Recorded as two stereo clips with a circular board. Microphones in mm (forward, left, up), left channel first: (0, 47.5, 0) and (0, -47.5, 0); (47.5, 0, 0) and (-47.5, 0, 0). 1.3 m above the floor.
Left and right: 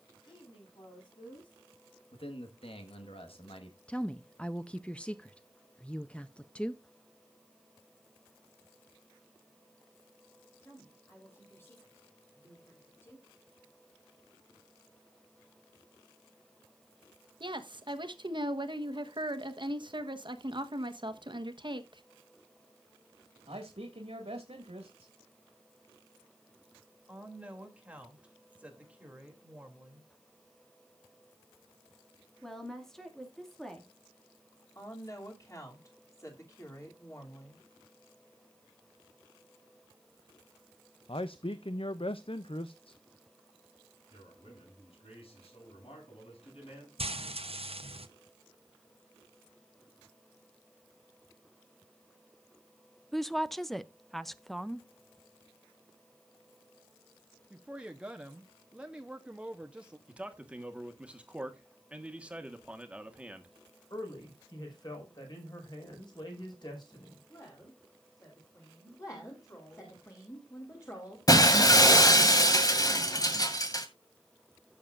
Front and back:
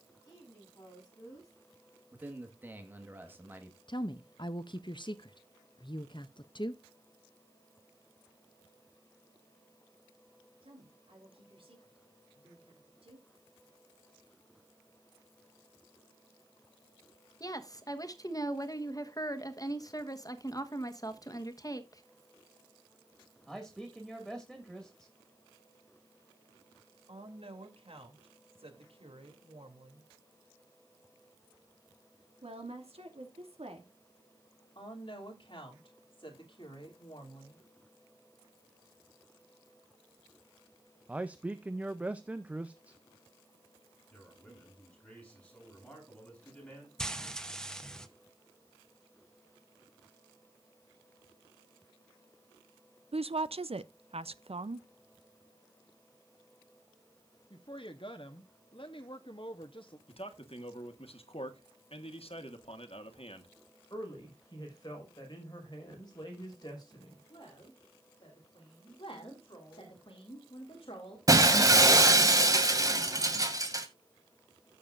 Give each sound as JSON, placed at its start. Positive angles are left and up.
{"t": 0.2, "sound": "a woman speaking", "azimuth_deg": 55, "distance_m": 9.0}
{"t": 2.1, "sound": "a man speaking", "azimuth_deg": 110, "distance_m": 1.5}
{"t": 3.9, "sound": "a woman speaking", "azimuth_deg": 15, "distance_m": 0.6}
{"t": 10.6, "sound": "a woman speaking", "azimuth_deg": 155, "distance_m": 3.5}
{"t": 17.4, "sound": "a woman speaking", "azimuth_deg": -50, "distance_m": 1.2}
{"t": 23.5, "sound": "a man speaking", "azimuth_deg": -90, "distance_m": 2.0}
{"t": 27.1, "sound": "a woman speaking", "azimuth_deg": -165, "distance_m": 3.0}
{"t": 32.4, "sound": "a woman speaking", "azimuth_deg": 175, "distance_m": 2.5}
{"t": 34.8, "sound": "a woman speaking", "azimuth_deg": 35, "distance_m": 3.0}
{"t": 41.1, "sound": "a man speaking", "azimuth_deg": 105, "distance_m": 0.5}
{"t": 44.1, "sound": "a man speaking", "azimuth_deg": 75, "distance_m": 8.0}
{"t": 47.0, "sound": "frying", "azimuth_deg": -80, "distance_m": 0.9}
{"t": 53.1, "sound": "a woman speaking", "azimuth_deg": 180, "distance_m": 0.6}
{"t": 57.5, "sound": "a woman speaking", "azimuth_deg": -10, "distance_m": 0.9}
{"t": 60.1, "sound": "a man speaking", "azimuth_deg": -10, "distance_m": 1.4}
{"t": 63.9, "sound": "a man speaking", "azimuth_deg": 50, "distance_m": 5.0}
{"t": 67.3, "sound": "a woman speaking", "azimuth_deg": 35, "distance_m": 3.5}
{"t": 69.0, "sound": "a woman speaking", "azimuth_deg": 35, "distance_m": 2.5}
{"t": 71.3, "sound": "breaking glass", "azimuth_deg": 135, "distance_m": 1.8}